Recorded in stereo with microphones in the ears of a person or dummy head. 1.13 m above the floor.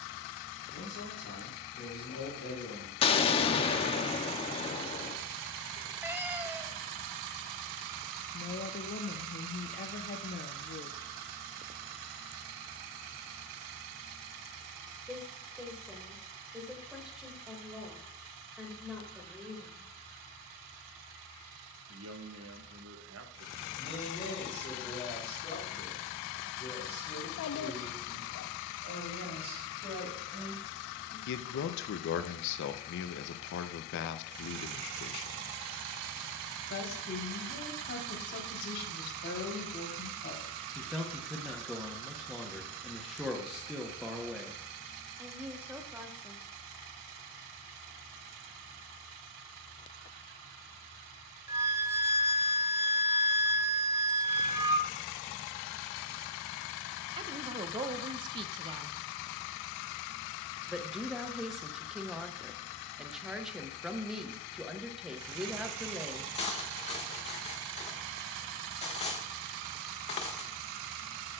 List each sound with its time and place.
0.7 s a man speaking: 65° left (ahead or behind), 3 m
3.0 s an explosion: 25° left (ahead or behind), 0.6 m
5.8 s a cat meowing: 10° right (ahead or behind), 0.5 m
8.3 s a woman speaking: 40° left (ahead or behind), 0.5 m
15.1 s a woman speaking: 5° right (ahead or behind), 1.8 m
21.9 s a man speaking: 75° right (ahead or behind), 1.1 m
23.8 s a man speaking: 30° left (ahead or behind), 3 m
27.2 s a child speaking: 65° left (ahead or behind), 0.7 m
28.8 s a woman speaking: 60° right (ahead or behind), 4.5 m
31.3 s a man speaking: 65° left (ahead or behind), 0.5 m
36.7 s a woman speaking: 50° left (ahead or behind), 1.9 m
40.8 s a man speaking: 5° right (ahead or behind), 0.7 m
45.2 s a woman speaking: 10° right (ahead or behind), 0.9 m
51.5 s a flute: 15° right (ahead or behind), 0.6 m
57.2 s a woman speaking: 25° right (ahead or behind), 0.5 m
60.7 s a woman speaking: 5° right (ahead or behind), 0.7 m
66.3 s cutlery clinking: 30° left (ahead or behind), 0.7 m